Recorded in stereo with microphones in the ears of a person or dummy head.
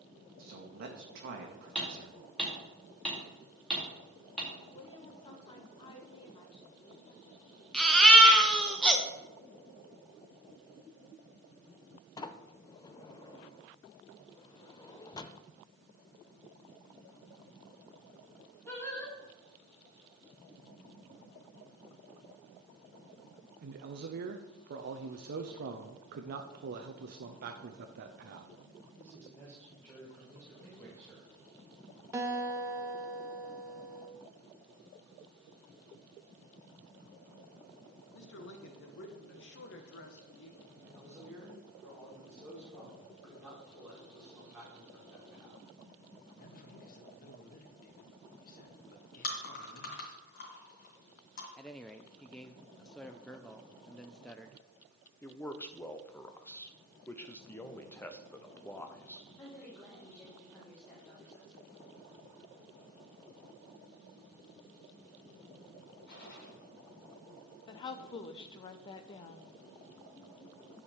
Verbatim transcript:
So let's try it, Professor. And Elzevir, for all he was so strong, could not pull a helpless lump backwards up that path. This is the best journey for Mister Pickwick, sir. Mister Lincoln had written a short address to you. Elzevir, for all he was so strong, could not pull a helpless lump backwards up that path. At any rate, he gave a sort of gurgle and then stuttered. It works well for us, which is the only test that applies. I'm very glad you didn't become your stepdaughter's husband. But how foolish to write that down.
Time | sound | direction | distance
0.4 | a man speaking | 60° right (ahead or behind) | 1.8 m
1.8 | hammering | 5° left (ahead or behind) | 4 m
4.7 | a woman speaking | 30° left (ahead or behind) | 2.0 m
7.7 | a baby crying | 5° left (ahead or behind) | 1.2 m
12.2 | a sliding door | 30° left (ahead or behind) | 0.7 m
18.7 | singing | 15° left (ahead or behind) | 1.6 m
23.6 | a man speaking | 55° right (ahead or behind) | 0.7 m
29.0 | a man speaking | 10° left (ahead or behind) | 2.0 m
32.1 | a guitar | 10° right (ahead or behind) | 1.2 m
38.1 | a man speaking | 70° left (ahead or behind) | 1.5 m
40.7 | a man speaking | 10° right (ahead or behind) | 5.5 m
46.3 | a man speaking | 55° left (ahead or behind) | 1.7 m
49.2 | chewing | 55° left (ahead or behind) | 2.5 m
51.6 | a man speaking | 10° left (ahead or behind) | 0.5 m
55.2 | a man speaking | 10° left (ahead or behind) | 0.9 m
59.4 | a woman speaking | 10° left (ahead or behind) | 2.5 m
66.1 | a gunshot | 60° left (ahead or behind) | 3 m
67.7 | a woman speaking | 25° left (ahead or behind) | 0.6 m